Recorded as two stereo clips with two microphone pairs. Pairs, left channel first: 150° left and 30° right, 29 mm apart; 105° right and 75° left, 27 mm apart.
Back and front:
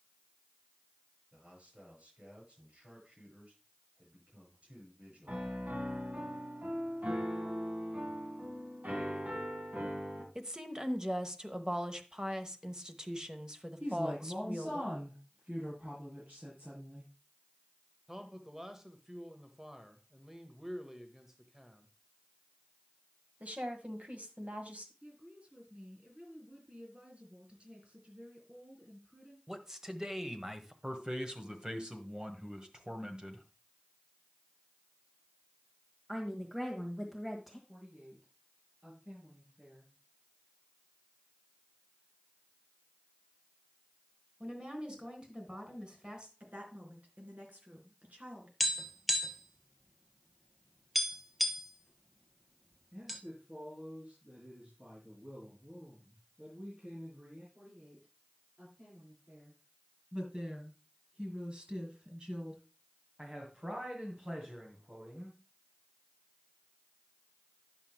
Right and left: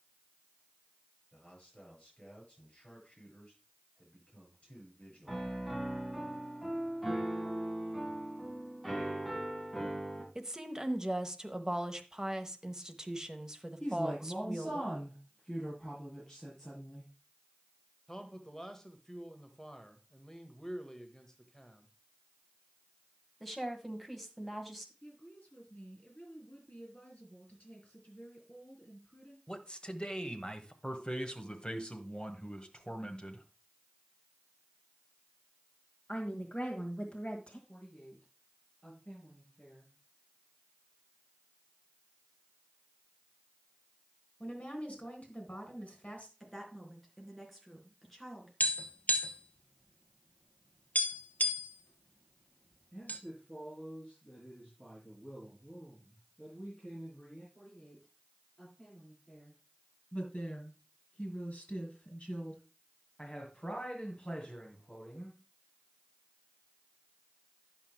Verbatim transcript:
The hostile scouts and sharpshooters had become too vigilant. It seemed unjust to abolish pious institutions for the He's false like mule. Son, Fyodor Pavlovich said suddenly. Tom put the last of the fuel in the fire and leaned wearily against the cab. The sheriff increased the majesty. He agrees with me. It really would be advisable to take such a very old and prudent... What's today, my... F Her face was the face of one who is tormented. I mean the gray one with the red tape. forty-eight. A family affair. When a man is going to the bottom as fast... At that moment, in the next room, a child... Hence it follows that it is by the will of whom that we can agree. forty-eight. A family affair. But there, he rose stiff and chilled. I have pride and pleasure in quoting.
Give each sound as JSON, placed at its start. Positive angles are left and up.
{"t": 1.3, "sound": "a man speaking", "azimuth_deg": -65, "distance_m": 7.0}
{"t": 5.3, "sound": "a piano", "azimuth_deg": -20, "distance_m": 2.0}
{"t": 10.3, "sound": "a woman speaking", "azimuth_deg": 20, "distance_m": 1.1}
{"t": 13.8, "sound": "a woman speaking", "azimuth_deg": -30, "distance_m": 6.0}
{"t": 18.1, "sound": "a man speaking", "azimuth_deg": -85, "distance_m": 1.2}
{"t": 23.4, "sound": "a woman speaking", "azimuth_deg": -20, "distance_m": 1.9}
{"t": 25.0, "sound": "a woman speaking", "azimuth_deg": -75, "distance_m": 5.0}
{"t": 29.5, "sound": "a man speaking", "azimuth_deg": -95, "distance_m": 1.3}
{"t": 30.8, "sound": "a man speaking", "azimuth_deg": -75, "distance_m": 1.5}
{"t": 36.1, "sound": "a woman speaking", "azimuth_deg": -110, "distance_m": 1.6}
{"t": 37.7, "sound": "a woman speaking", "azimuth_deg": -45, "distance_m": 6.0}
{"t": 44.4, "sound": "a woman speaking", "azimuth_deg": -80, "distance_m": 3.5}
{"t": 46.4, "sound": "a woman speaking", "azimuth_deg": -20, "distance_m": 4.0}
{"t": 48.6, "sound": "tapping", "azimuth_deg": -115, "distance_m": 1.1}
{"t": 52.9, "sound": "a man speaking", "azimuth_deg": -55, "distance_m": 4.0}
{"t": 57.5, "sound": "a woman speaking", "azimuth_deg": -25, "distance_m": 6.5}
{"t": 60.1, "sound": "a woman speaking", "azimuth_deg": -80, "distance_m": 3.5}
{"t": 63.2, "sound": "a man speaking", "azimuth_deg": -55, "distance_m": 2.5}